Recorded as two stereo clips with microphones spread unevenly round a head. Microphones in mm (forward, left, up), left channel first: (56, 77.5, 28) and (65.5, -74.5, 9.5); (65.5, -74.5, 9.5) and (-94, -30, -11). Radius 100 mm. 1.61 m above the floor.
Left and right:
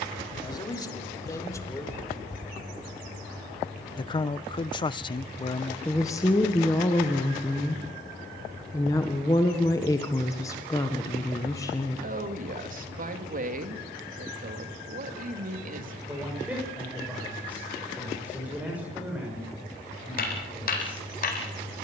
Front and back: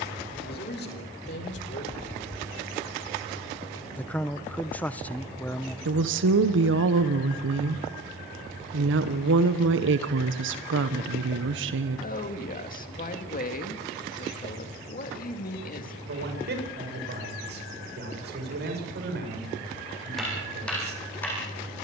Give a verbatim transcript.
As a result, payments were delayed. The colonel could trust him for a moment. It will soon be all over with me, and not one of my acorns was sprouted under your shade. Oh, yes. By the way, said Philip, what you mean is... For the fifth time at least, there are two grants for the man and half for the son.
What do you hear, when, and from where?
0.4 s a man speaking: 30° left, 3.5 m; by 2.3 s 20° left, 5 m
4.0 s a man speaking: 55° left, 0.6 m
5.8 s a woman speaking: 170° left, 1.3 m
12.0 s a woman speaking: 55° right, 2.5 m
16.1 s a man speaking: 170° right, 7 m
20.2 s footsteps: 70° left, 6 m; by 21.8 s 60° left, 5.5 m